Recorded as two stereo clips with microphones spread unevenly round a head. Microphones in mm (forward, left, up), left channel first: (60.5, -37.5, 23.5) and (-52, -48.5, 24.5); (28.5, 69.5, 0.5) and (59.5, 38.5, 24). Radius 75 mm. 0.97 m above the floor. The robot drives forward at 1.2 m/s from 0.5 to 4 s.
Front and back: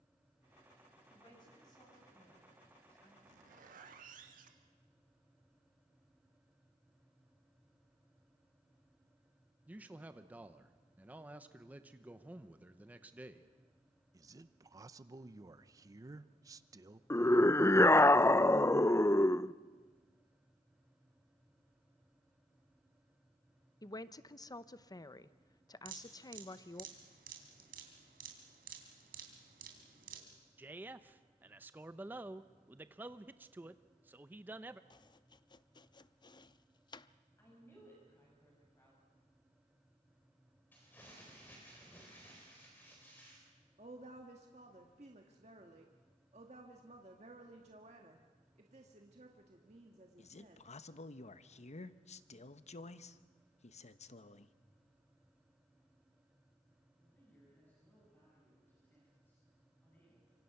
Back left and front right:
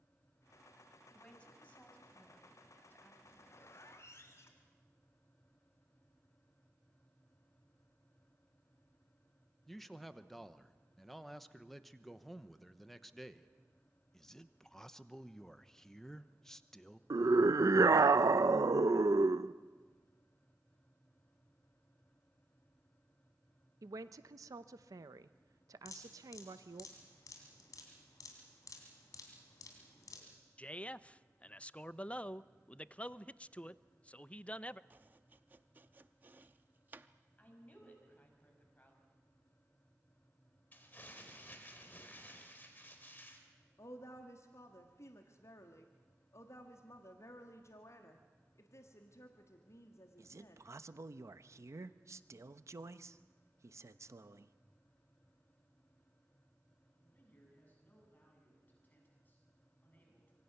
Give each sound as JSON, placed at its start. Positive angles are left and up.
{"t": 1.1, "sound": "a man speaking", "azimuth_deg": 65, "distance_m": 6.0}
{"t": 3.2, "sound": "a zipper", "azimuth_deg": 160, "distance_m": 0.7}
{"t": 9.7, "sound": "a man speaking", "azimuth_deg": 120, "distance_m": 1.0}
{"t": 14.1, "sound": "a man speaking", "azimuth_deg": 145, "distance_m": 0.7}
{"t": 17.1, "sound": "a scream", "azimuth_deg": -50, "distance_m": 0.6}
{"t": 23.8, "sound": "a man speaking", "azimuth_deg": -45, "distance_m": 0.8}
{"t": 25.9, "sound": "dripping", "azimuth_deg": 165, "distance_m": 3.0}
{"t": 30.6, "sound": "a man speaking", "azimuth_deg": 110, "distance_m": 0.6}
{"t": 34.9, "sound": "chopping", "azimuth_deg": -45, "distance_m": 0.5}
{"t": 37.4, "sound": "a woman speaking", "azimuth_deg": 80, "distance_m": 7.0}
{"t": 40.7, "sound": "crumpling", "azimuth_deg": 85, "distance_m": 4.5}
{"t": 43.8, "sound": "a woman speaking", "azimuth_deg": 140, "distance_m": 1.4}
{"t": 50.2, "sound": "a man speaking", "azimuth_deg": -15, "distance_m": 1.0}
{"t": 57.0, "sound": "a man speaking", "azimuth_deg": 85, "distance_m": 7.0}